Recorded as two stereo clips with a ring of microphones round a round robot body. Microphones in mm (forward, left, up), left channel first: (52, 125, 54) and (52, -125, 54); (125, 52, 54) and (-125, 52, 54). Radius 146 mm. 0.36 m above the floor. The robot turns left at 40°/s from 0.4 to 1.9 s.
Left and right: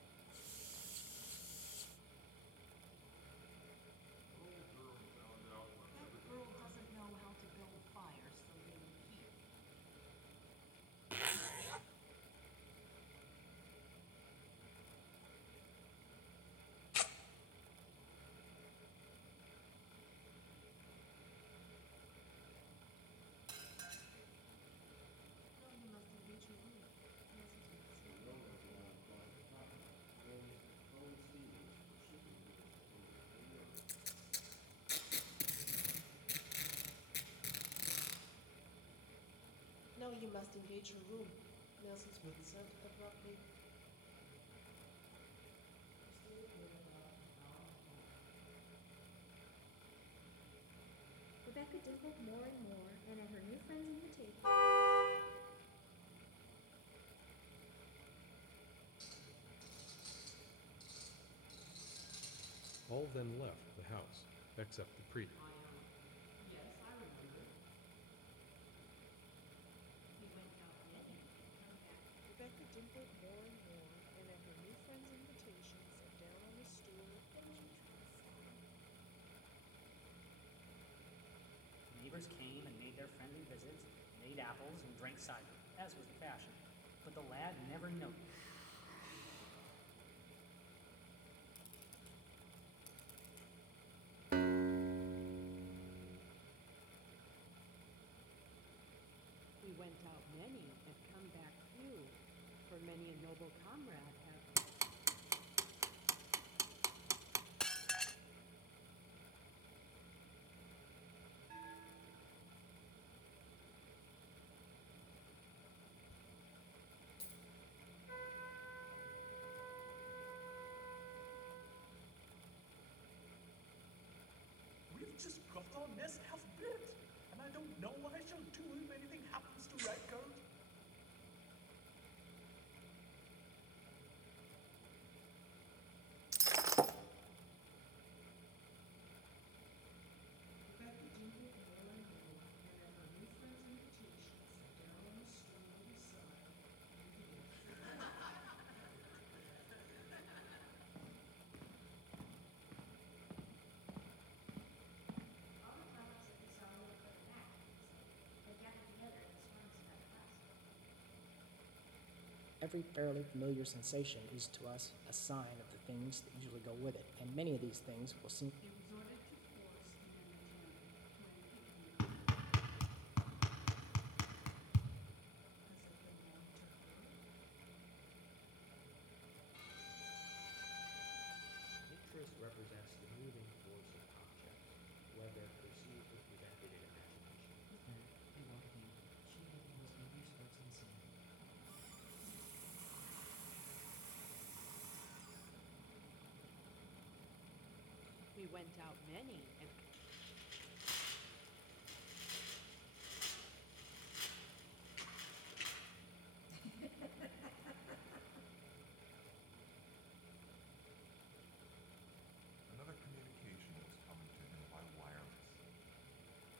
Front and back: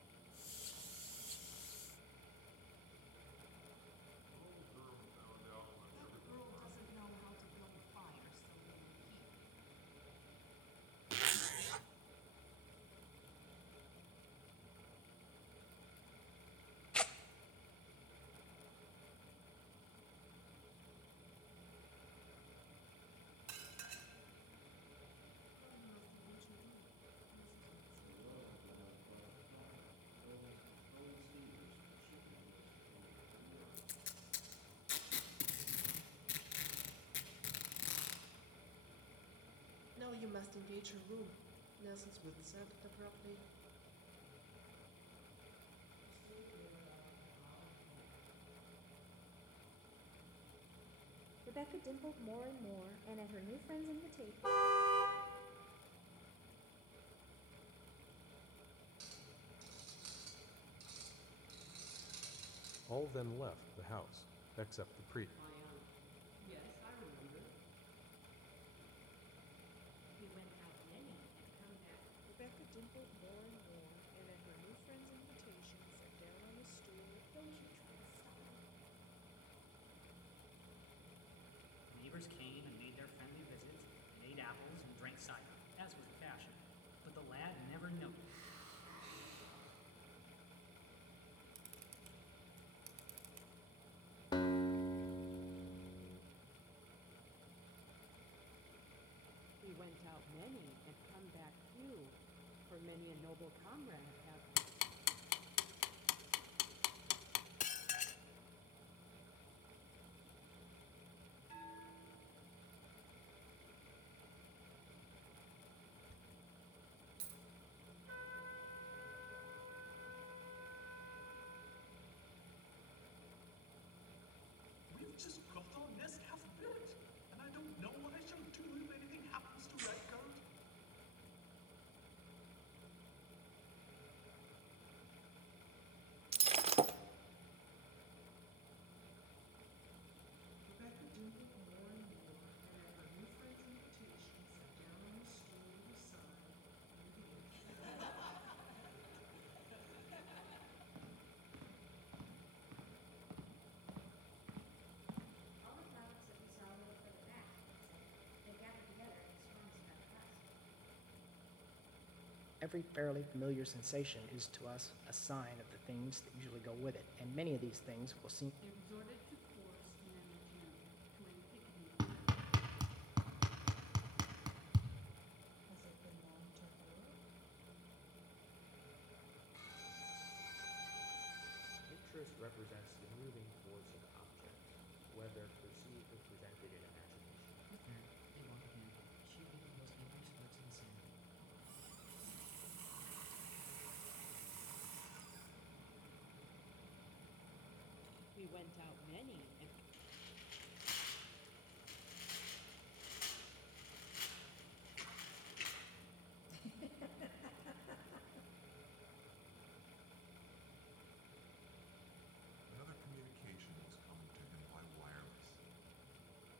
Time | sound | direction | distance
4.3 | a man speaking | 175° left | 4 m
5.9 | a woman speaking | 5° left | 4 m
11.1 | a zipper | 170° right | 0.5 m
16.9 | tearing paper | 85° left | 0.9 m
23.5 | dishes clattering | 165° right | 2 m
25.6 | a woman speaking | 10° left | 5 m
28.0 | a man speaking | 170° right | 9 m
33.7 | tape being pulled | 40° left | 2.5 m
40.0 | a woman speaking | 150° left | 2 m
46.1 | a woman speaking | 160° left | 7 m
51.5 | a woman speaking | 105° left | 1.4 m
54.4 | a car horn | 90° left | 9.5 m
59.0 | a clink | 165° left | 3.5 m
62.9 | a man speaking | 70° left | 1.0 m
65.4 | a man speaking | 130° left | 4 m
70.2 | a woman speaking | 95° left | 7 m
72.3 | a woman speaking | 40° left | 1.4 m
77.3 | a woman speaking | 90° left | 8.5 m
81.9 | a man speaking | 15° left | 2.5 m
88.2 | a hiss | 170° left | 5.5 m
91.5 | a camera shutter | 165° left | 2.5 m
94.3 | a guitar | 65° right | 1.6 m
99.6 | a woman speaking | 130° right | 1.3 m
104.6 | ticking | 10° right | 0.7 m
107.6 | dishes clattering | 5° left | 0.5 m
111.5 | a bell | 150° right | 7 m
116.1 | a dropped coin | 160° left | 2 m
118.1 | a trumpet | 145° left | 6.5 m
124.9 | a man speaking | 10° right | 2.5 m
129.8 | tearing paper | 135° right | 3 m
136.3 | breaking glass | 150° right | 0.6 m
140.7 | a woman speaking | 145° left | 5.5 m
147.5 | laughter | 65° left | 2.5 m
150.9 | footsteps | 170° left | 6.5 m
155.6 | a woman speaking | 125° left | 7 m
162.6 | a man speaking | 100° right | 0.9 m
168.6 | a woman speaking | 95° left | 6 m
172.0 | hammering | 105° left | 2 m
175.7 | a woman speaking | 120° left | 3 m
179.5 | a violin | 80° left | 2.5 m
181.9 | a man speaking | 70° left | 1.7 m
187.7 | a man speaking | 150° left | 3.5 m
191.4 | a running tap | 165° right | 2.5 m
198.4 | a woman speaking | 5° right | 1.5 m
199.9 | tearing paper | 55° left | 4 m
205.0 | a camera shutter | 55° left | 7 m
206.5 | a giggle | 60° left | 5 m
212.7 | a man speaking | 170° right | 2 m